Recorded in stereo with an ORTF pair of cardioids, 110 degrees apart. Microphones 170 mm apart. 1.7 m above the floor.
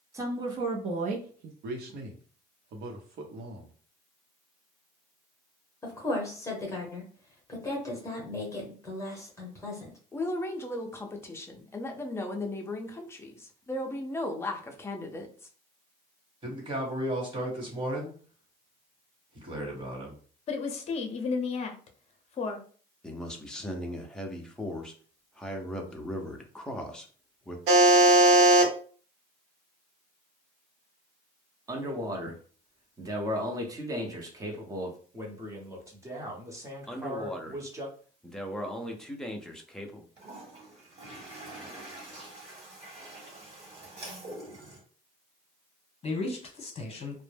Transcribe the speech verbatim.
Some were for a boy. Great snake, about a foot long. Of course, said the gardener, but that does not make it the less unpleasant. We'll arrange a little competition and let them know in the neighboring countries. There will be no lack of candidates. Didn't the cavalry all start this morning? He glared about him. But it was stayed even in the act, for they must be sending a heavy force higher up the river to cross with... Underwater, there were only two dangers capable of... When Brian looked down, the sand Underwater, was just... There were only two dangers capable... They reached the station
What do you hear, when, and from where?
0.1 s a woman speaking: 20° right, 0.9 m; by 1.5 s 75° right, 0.5 m
1.6 s a man speaking: 65° right, 0.8 m
5.8 s a woman speaking: 20° left, 0.9 m
10.1 s a woman speaking: 15° left, 0.6 m
16.4 s a man speaking: 30° right, 1.3 m
20.5 s a woman speaking: 40° left, 0.7 m
23.0 s a man speaking: 5° left, 0.6 m
27.7 s a buzzer: 70° right, 1.0 m
31.7 s a man speaking: 20° right, 0.7 m
35.1 s a man speaking: 20° right, 0.8 m
36.9 s a man speaking: 5° left, 0.5 m
40.2 s a toilet flushing: 40° right, 1.5 m
46.0 s a man speaking: 35° left, 1.1 m